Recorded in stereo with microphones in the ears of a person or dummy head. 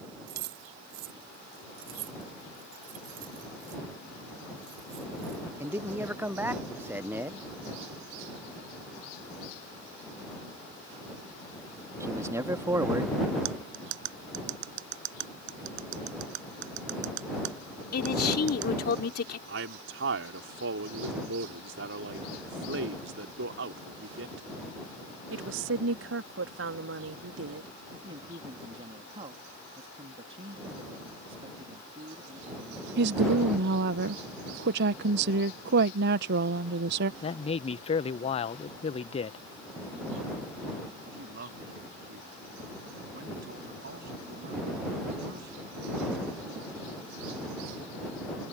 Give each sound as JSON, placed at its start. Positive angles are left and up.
{"t": 0.3, "sound": "keys jangling", "side_deg": -55}
{"t": 5.6, "sound": "a man speaking", "side_deg": -5}
{"t": 12.0, "sound": "a man speaking", "side_deg": -10}
{"t": 13.4, "sound": "cutlery clinking", "side_deg": -75}
{"t": 17.9, "sound": "a man speaking", "side_deg": 55}
{"t": 19.5, "sound": "a man speaking", "side_deg": -60}
{"t": 25.3, "sound": "a woman speaking", "side_deg": -65}
{"t": 27.9, "sound": "a man speaking", "side_deg": -25}
{"t": 33.0, "sound": "a woman speaking", "side_deg": -70}
{"t": 37.2, "sound": "a man speaking", "side_deg": 35}
{"t": 41.1, "sound": "a man speaking", "side_deg": -50}